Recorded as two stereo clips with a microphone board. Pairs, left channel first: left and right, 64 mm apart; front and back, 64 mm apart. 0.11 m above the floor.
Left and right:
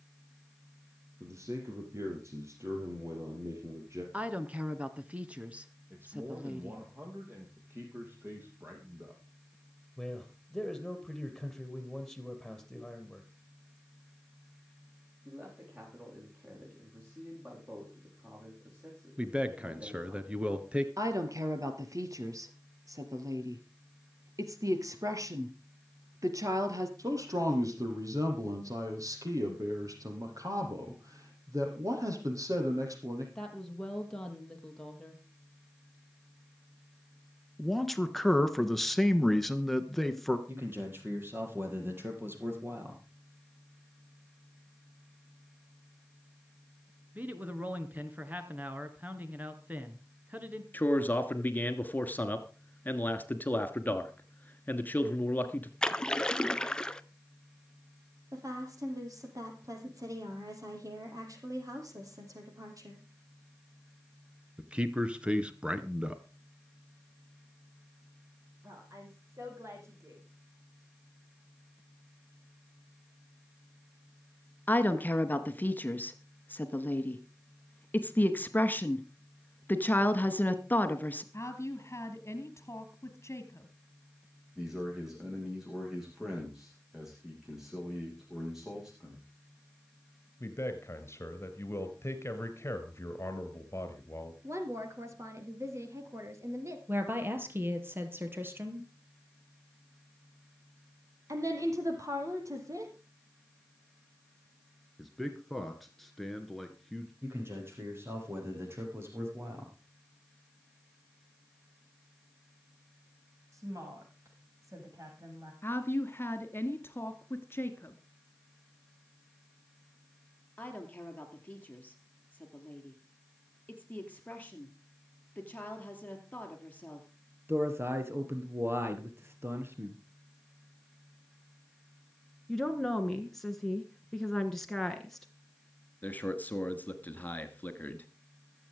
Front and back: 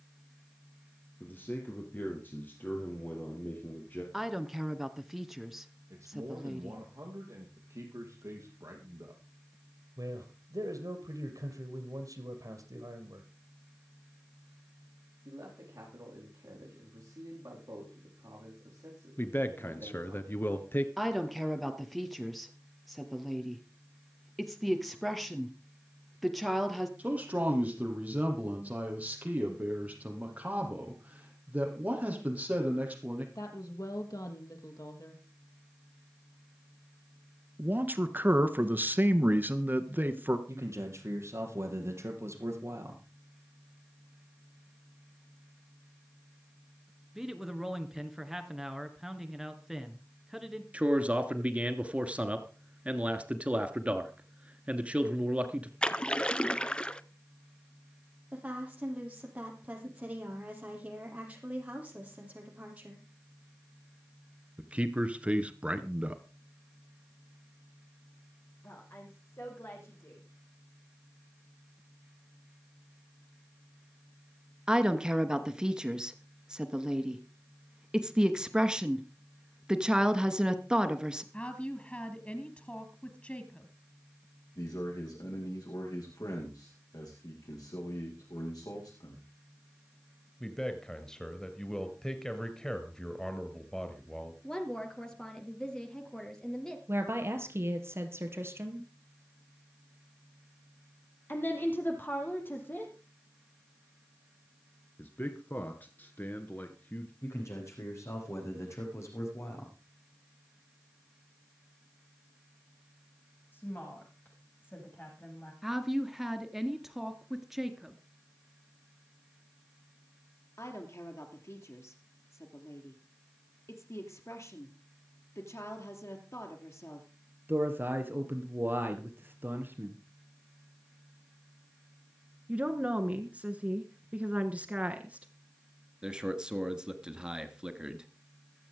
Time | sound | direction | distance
1.2 | a man speaking | 55° right | 2.5 m
4.1 | a woman speaking | 100° right | 1.1 m
5.9 | a man speaking | 140° right | 4.5 m
7.6 | a man speaking | 140° right | 4.5 m
10.0 | a man speaking | 175° left | 2.5 m
15.2 | a man speaking | 145° right | 9.5 m
19.2 | a man speaking | 25° right | 1.4 m
21.0 | a woman speaking | 90° right | 2 m
27.0 | a man speaking | 115° right | 3.5 m
33.4 | a woman speaking | 15° left | 3 m
37.6 | a man speaking | 170° left | 1.2 m
40.5 | a man speaking | 140° right | 3.5 m
47.1 | a man speaking | 100° right | 1.6 m
50.7 | a man speaking | 125° left | 1.4 m
55.8 | a splash | 45° left | 0.6 m
58.3 | a woman speaking | 115° right | 4.5 m
64.6 | a man speaking | 140° right | 1.2 m
68.6 | a woman speaking | 45° right | 5 m
74.7 | a woman speaking | 115° left | 1.2 m
81.3 | a woman speaking | 65° left | 2.5 m
84.5 | a man speaking | 5° right | 8 m
90.4 | a man speaking | 75° left | 1.9 m
94.4 | a woman speaking | 75° right | 2.5 m
96.9 | a woman speaking | 140° right | 2 m
101.3 | a woman speaking | 55° right | 3.5 m
105.0 | a man speaking | 10° left | 1.4 m
107.2 | a man speaking | 40° right | 6 m
113.5 | a woman speaking | 55° right | 6.5 m
115.6 | a woman speaking | 100° left | 1.4 m
120.6 | a woman speaking | 30° left | 2.5 m
127.5 | a man speaking | 130° right | 1.9 m
132.5 | a woman speaking | 165° left | 1.1 m
136.0 | a man speaking | 115° left | 1.4 m